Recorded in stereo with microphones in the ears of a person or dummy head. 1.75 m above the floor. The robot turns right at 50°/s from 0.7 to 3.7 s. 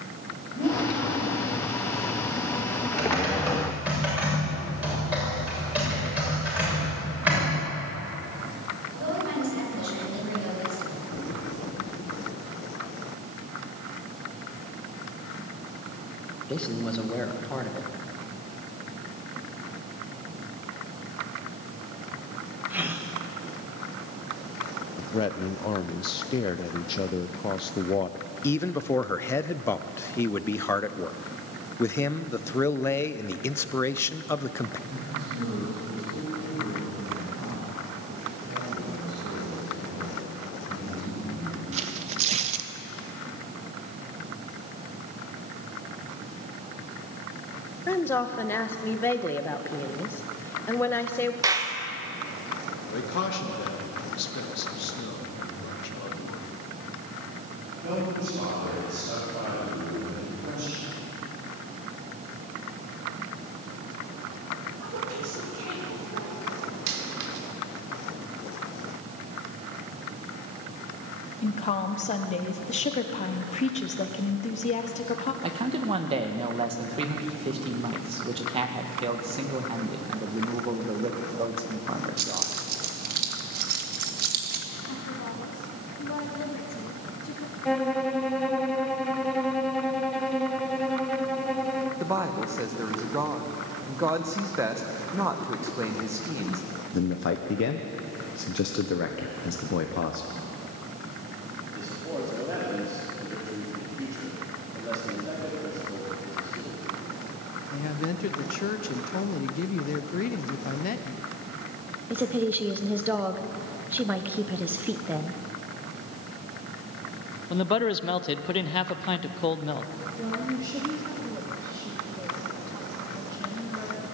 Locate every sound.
0.6 s a woman speaking: 160° left, 9 m; by 2.8 s 95° right, 9 m
3.0 s typing on a keyboard: 40° right, 7 m; by 7.5 s 5° right, 7 m
8.9 s a woman speaking: 65° right (ahead or behind), 7.5 m
11.1 s a splash: 50° left (ahead or behind), 1.4 m
16.5 s a man speaking: 10° left (ahead or behind), 2 m
22.7 s a gasp: 5° right (ahead or behind), 1.7 m
25.0 s a man speaking: 30° left (ahead or behind), 0.5 m
28.4 s a man speaking: 20° left (ahead or behind), 0.7 m
34.9 s a man speaking: 85° right, 8.5 m
41.7 s tearing paper: 35° right (ahead or behind), 1.2 m
47.9 s a woman speaking: 15° left (ahead or behind), 1.5 m
51.4 s a clap: 15° right (ahead or behind), 1.7 m
52.9 s a man speaking: 65° left (ahead or behind), 1.9 m
57.8 s a man speaking: 60° right (ahead or behind), 5.5 m
64.8 s a woman speaking: 85° right, 6.5 m
66.9 s a dropped coin: 60° right (ahead or behind), 2.5 m
71.4 s a woman speaking: 35° left (ahead or behind), 1.5 m
75.4 s a man speaking: 35° right (ahead or behind), 1.6 m
82.2 s keys jangling: 55° right (ahead or behind), 2.5 m
84.9 s a woman speaking: 75° left (ahead or behind), 2.5 m
87.7 s a violin: centre (ahead or behind), 1.8 m
92.0 s a woman speaking: 15° right (ahead or behind), 1.6 m
96.9 s a man speaking: 60° left (ahead or behind), 1.0 m
101.7 s a man speaking: 15° right (ahead or behind), 3.5 m
107.7 s a woman speaking: 45° left (ahead or behind), 1.0 m
112.1 s a woman speaking: 5° right (ahead or behind), 1.3 m
117.5 s a man speaking: 30° left (ahead or behind), 0.7 m
120.2 s a woman speaking: 15° right (ahead or behind), 2.5 m